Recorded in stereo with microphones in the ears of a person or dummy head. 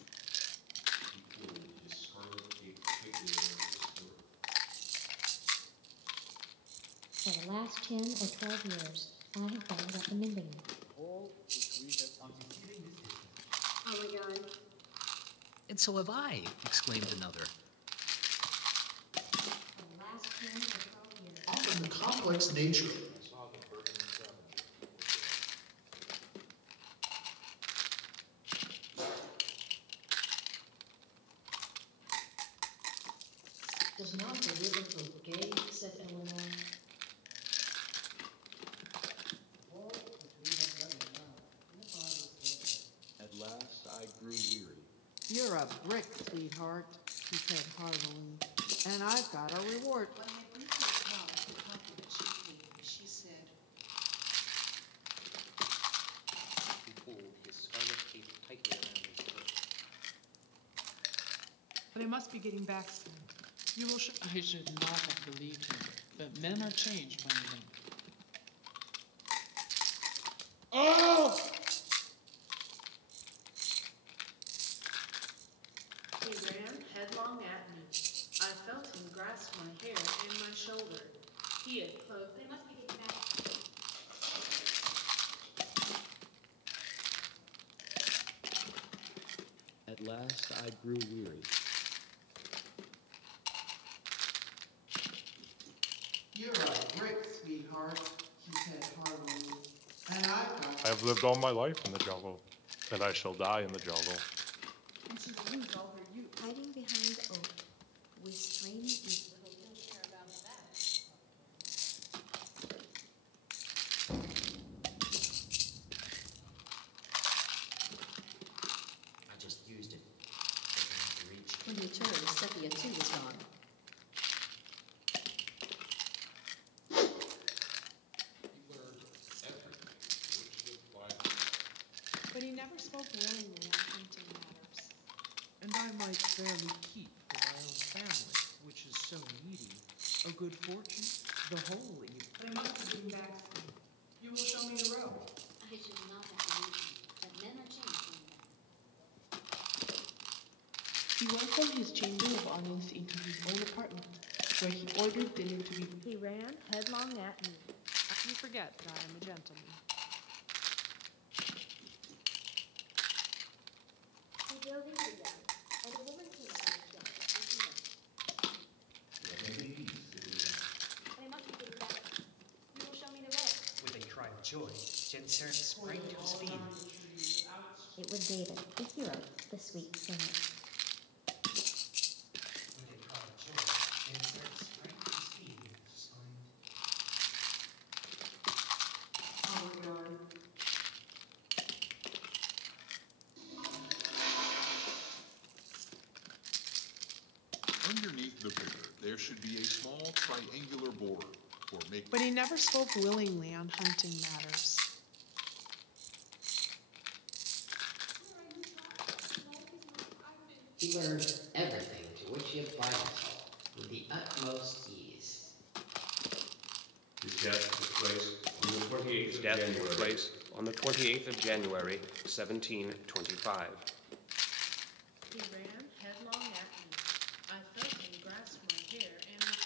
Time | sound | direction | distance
1.1 | a man speaking | 40° right (ahead or behind) | 9 m
7.2 | a woman speaking | 25° right (ahead or behind) | 1.1 m
10.8 | a man speaking | 40° left (ahead or behind) | 1.5 m
12.2 | a man speaking | 10° right (ahead or behind) | 6.5 m
13.8 | a woman speaking | 65° left (ahead or behind) | 2.5 m
15.7 | a man speaking | 50° left (ahead or behind) | 0.8 m
19.8 | a woman speaking | 80° right | 8.5 m
21.5 | a man speaking | 75° right (ahead or behind) | 3.5 m
23.0 | a man speaking | 25° right (ahead or behind) | 4 m
29.0 | a gunshot | 75° right (ahead or behind) | 9 m
34.0 | a woman speaking | 35° right (ahead or behind) | 5.5 m
39.6 | a man speaking | 35° right (ahead or behind) | 5.5 m
43.2 | a man speaking | 10° right (ahead or behind) | 1.8 m
45.3 | a woman speaking | 70° left (ahead or behind) | 0.9 m
50.2 | a woman speaking | 70° right (ahead or behind) | 3.5 m
56.9 | a man speaking | 15° left (ahead or behind) | 2.5 m
62.0 | a woman speaking | 85° right | 1.1 m
64.2 | a woman speaking | 40° left (ahead or behind) | 1.7 m
70.7 | a scream | 35° right (ahead or behind) | 2.0 m
76.2 | a woman speaking | 60° right (ahead or behind) | 4 m
82.3 | a woman speaking | 85° right | 6.5 m
83.9 | a rattle | 65° right (ahead or behind) | 6 m
89.9 | a man speaking | 35° left (ahead or behind) | 0.7 m
96.3 | a woman speaking | 65° right (ahead or behind) | 6.5 m
100.8 | a man speaking | centre (ahead or behind) | 0.6 m
105.1 | a woman speaking | 65° right (ahead or behind) | 1.8 m
106.4 | a woman speaking | 65° left (ahead or behind) | 1.6 m
109.3 | a woman speaking | 20° right (ahead or behind) | 7.5 m
114.1 | an explosion | centre (ahead or behind) | 0.8 m
119.3 | a man speaking | 60° right (ahead or behind) | 4 m
121.7 | a woman speaking | 65° left (ahead or behind) | 2 m
126.9 | a whoosh | 65° left (ahead or behind) | 1.4 m
128.5 | a man speaking | 35° right (ahead or behind) | 5.5 m
132.3 | a woman speaking | 35° left (ahead or behind) | 1.7 m
135.6 | a woman speaking | 60° right (ahead or behind) | 1.3 m
142.4 | a woman speaking | 80° right | 6.5 m
145.6 | a woman speaking | 45° right (ahead or behind) | 4 m
151.2 | a woman speaking | 50° left (ahead or behind) | 2 m
156.1 | a woman speaking | 35° left (ahead or behind) | 0.8 m
158.2 | a woman speaking | 15° left (ahead or behind) | 0.7 m
164.5 | a woman speaking | 25° right (ahead or behind) | 3.5 m
169.2 | a man speaking | 45° right (ahead or behind) | 9 m
171.2 | a woman speaking | 10° right (ahead or behind) | 3 m
173.8 | a man speaking | 65° left (ahead or behind) | 3 m
175.7 | a woman speaking | 50° right (ahead or behind) | 8 m
178.0 | a woman speaking | 5° right (ahead or behind) | 1.5 m
182.7 | a man speaking | 45° right (ahead or behind) | 8.5 m
189.4 | a woman speaking | 45° right (ahead or behind) | 6.5 m
193.4 | a toilet flushing | 60° right (ahead or behind) | 3.5 m
197.8 | a man speaking | 80° left | 1.5 m
202.1 | a woman speaking | 65° left (ahead or behind) | 0.8 m
208.2 | a woman speaking | 70° right (ahead or behind) | 7 m
210.8 | a man speaking | 45° right (ahead or behind) | 3.5 m
217.2 | a man speaking | 75° right (ahead or behind) | 9 m
219.2 | a man speaking | 5° right (ahead or behind) | 1.4 m
225.3 | a woman speaking | 50° right (ahead or behind) | 2.5 m